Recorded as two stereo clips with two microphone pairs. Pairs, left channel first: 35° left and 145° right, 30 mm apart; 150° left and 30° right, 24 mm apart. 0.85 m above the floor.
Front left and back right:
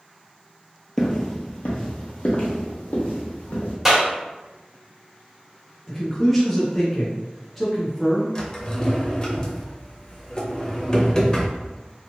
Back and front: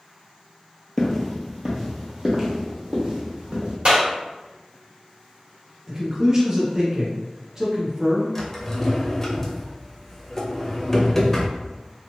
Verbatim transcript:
The conclusions of thinking, till confirmed,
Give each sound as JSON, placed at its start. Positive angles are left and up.
{"t": 1.0, "sound": "footsteps", "azimuth_deg": 95, "distance_m": 0.9}
{"t": 3.9, "sound": "a clap", "azimuth_deg": -65, "distance_m": 1.5}
{"t": 5.9, "sound": "a man speaking", "azimuth_deg": -35, "distance_m": 0.6}
{"t": 8.3, "sound": "a drawer", "azimuth_deg": 80, "distance_m": 0.7}